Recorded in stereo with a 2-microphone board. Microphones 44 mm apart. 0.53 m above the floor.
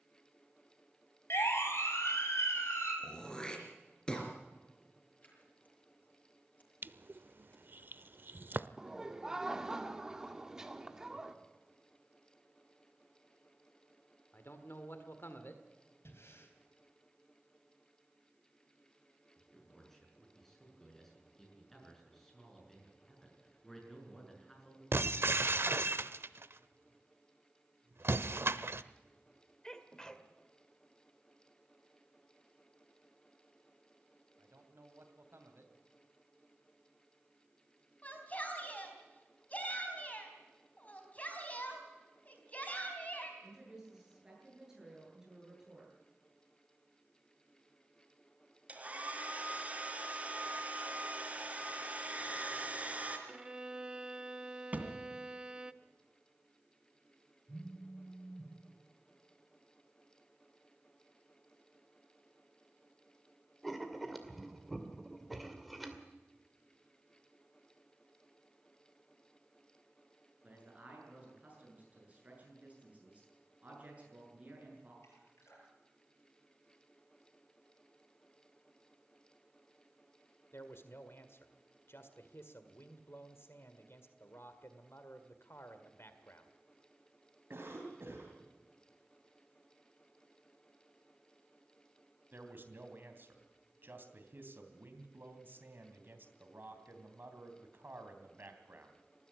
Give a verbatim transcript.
I don't know what will come of it. Your lordship would be so good as to give me ever so small a bit of heaven, were it no more than half a moon. I don't know what will come of it. We'll kill you! Get out here! We'll kill you! Get out here! Introduce the suspected material into a retort. But as the eye grows accustomed to the stretching distances, objects both near and far. There was no answer, just the hiss of wind-blown sand against the rock and the mutter of the car in the background. There was no answer, just the hiss of wind-blown sand against the rock and the mutter of the car in the background.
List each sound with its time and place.
1.3 s a siren: 65° left (ahead or behind), 4.5 m; by 2.9 s 75° left (ahead or behind), 6 m
3.0 s throat clearing: 20° left (ahead or behind), 3.5 m
5.2 s scissors: 35° left (ahead or behind), 6.5 m
6.8 s crushing: 50° right (ahead or behind), 0.5 m
8.8 s laughter: 15° right (ahead or behind), 1.6 m
14.3 s a man speaking: 55° left (ahead or behind), 1.9 m
16.1 s breathing: 65° left (ahead or behind), 3.5 m
19.4 s a man speaking: 10° left (ahead or behind), 6.5 m
24.9 s breaking glass: 60° right (ahead or behind), 0.7 m
29.6 s a sneeze: 15° left (ahead or behind), 1.7 m
34.4 s a man speaking: 60° right (ahead or behind), 3 m
38.0 s a shout: 35° left (ahead or behind), 4 m
43.4 s a woman speaking: 10° right (ahead or behind), 9.5 m
48.7 s a hair dryer: 30° right (ahead or behind), 3.5 m
53.3 s a violin: 20° right (ahead or behind), 0.6 m
54.7 s a thud: 35° right (ahead or behind), 2 m
57.5 s a phone buzzing: 35° left (ahead or behind), 2.5 m
63.6 s writing: centre (ahead or behind), 2 m
70.4 s a man speaking: 30° right (ahead or behind), 8.5 m
75.0 s dripping: 85° left, 7.5 m
80.5 s a man speaking: 60° left (ahead or behind), 1.7 m
87.5 s a cough: 55° right (ahead or behind), 3.5 m
92.3 s a man speaking: 50° right (ahead or behind), 3 m